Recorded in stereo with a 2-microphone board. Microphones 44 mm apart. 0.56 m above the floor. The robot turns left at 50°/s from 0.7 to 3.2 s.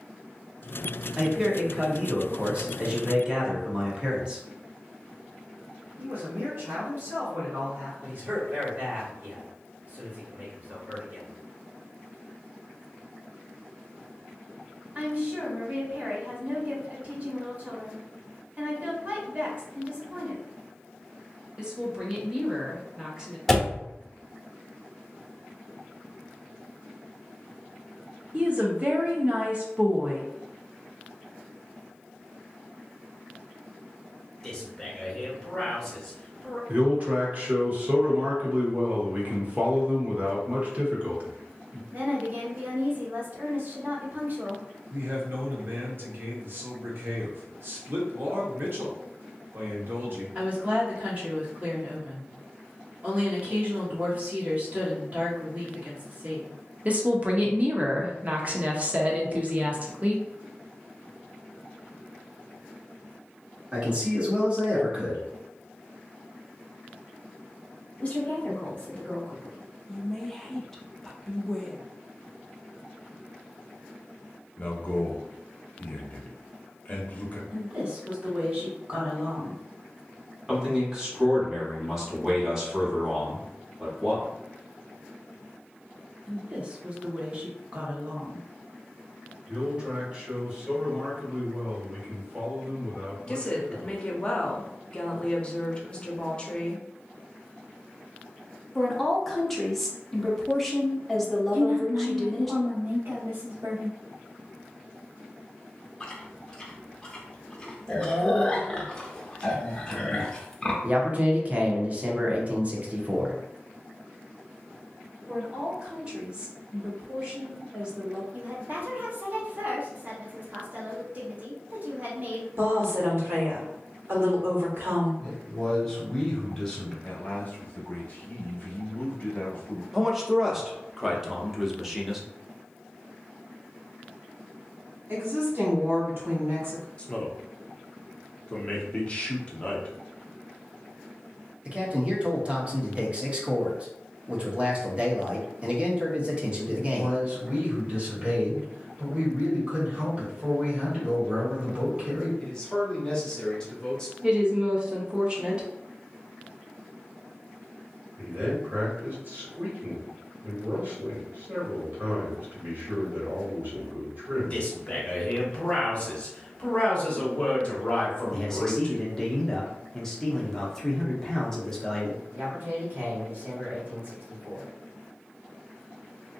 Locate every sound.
1.2 s a man speaking: 10° right (ahead or behind), 0.9 m; by 4.4 s 20° right (ahead or behind), 0.9 m
6.0 s a man speaking: 55° right (ahead or behind), 1.0 m
8.0 s a man speaking: 45° right (ahead or behind), 1.7 m
14.9 s a woman speaking: 40° right (ahead or behind), 1.8 m
21.6 s a woman speaking: 15° right (ahead or behind), 0.9 m
23.5 s a door slam: 5° left (ahead or behind), 0.8 m
28.3 s a woman speaking: 30° right (ahead or behind), 0.7 m
34.4 s a man speaking: 15° left (ahead or behind), 1.5 m
36.7 s a man speaking: 40° right (ahead or behind), 1.1 m
41.9 s a woman speaking: 50° right (ahead or behind), 1.1 m
44.9 s a man speaking: 55° right (ahead or behind), 1.1 m
50.4 s a woman speaking: 35° right (ahead or behind), 1.4 m
56.9 s a woman speaking: 35° right (ahead or behind), 0.7 m
63.7 s a man speaking: 30° right (ahead or behind), 1.4 m
68.0 s a woman speaking: 35° left (ahead or behind), 1.4 m
69.9 s a woman speaking: 10° left (ahead or behind), 0.6 m
74.6 s a man speaking: 40° left (ahead or behind), 0.8 m
77.5 s a woman speaking: 25° right (ahead or behind), 1.9 m
80.5 s a man speaking: 15° right (ahead or behind), 1.8 m
86.3 s a woman speaking: 25° right (ahead or behind), 0.9 m
89.5 s a man speaking: 20° right (ahead or behind), 1.6 m
93.3 s a woman speaking: 25° left (ahead or behind), 0.8 m
98.8 s a woman speaking: 5° left (ahead or behind), 0.8 m
101.5 s a woman speaking: 50° right (ahead or behind), 1.0 m
106.0 s chewing: 20° left (ahead or behind), 0.7 m
110.8 s a man speaking: 35° right (ahead or behind), 0.8 m
115.3 s a woman speaking: 30° right (ahead or behind), 1.6 m
118.3 s a woman speaking: 40° right (ahead or behind), 1.1 m
122.5 s a woman speaking: 60° right (ahead or behind), 1.4 m
125.2 s a man speaking: 10° left (ahead or behind), 1.2 m
127.0 s a man speaking: 45° left (ahead or behind), 1.1 m
129.9 s a man speaking: 5° right (ahead or behind), 0.8 m
135.1 s a woman speaking: 60° right (ahead or behind), 1.8 m
137.0 s a man speaking: 30° left (ahead or behind), 0.7 m
141.7 s a man speaking: 25° right (ahead or behind), 0.8 m
146.7 s a man speaking: 30° right (ahead or behind), 2.0 m
152.4 s a man speaking: 20° left (ahead or behind), 1.4 m
154.2 s a woman speaking: 25° right (ahead or behind), 0.9 m
158.2 s a man speaking: 45° right (ahead or behind), 1.7 m
164.5 s a man speaking: 30° left (ahead or behind), 1.0 m
168.3 s a man speaking: 15° left (ahead or behind), 0.8 m
172.3 s a man speaking: 50° right (ahead or behind), 1.8 m